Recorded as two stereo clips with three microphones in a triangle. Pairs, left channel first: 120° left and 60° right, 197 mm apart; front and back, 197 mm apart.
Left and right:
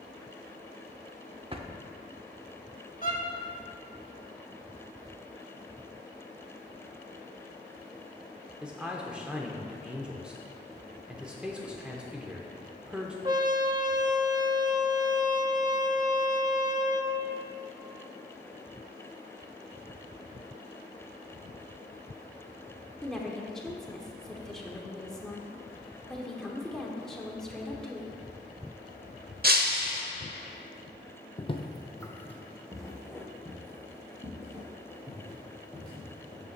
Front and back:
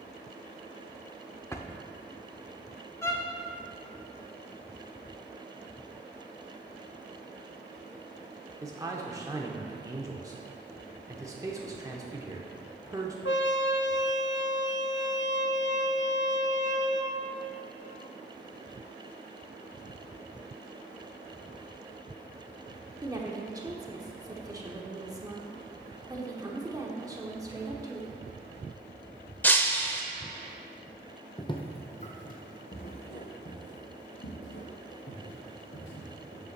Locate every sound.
1.5 s a drawer: 60° right, 0.6 m
3.0 s a violin: 75° left, 1.2 m
8.6 s a man speaking: 135° right, 0.7 m
13.2 s a trumpet: 10° left, 0.6 m
23.0 s a woman speaking: 155° right, 0.9 m
29.4 s breaking glass: 80° right, 0.8 m
31.4 s footsteps: 65° left, 0.9 m; by 36.4 s 10° left, 3 m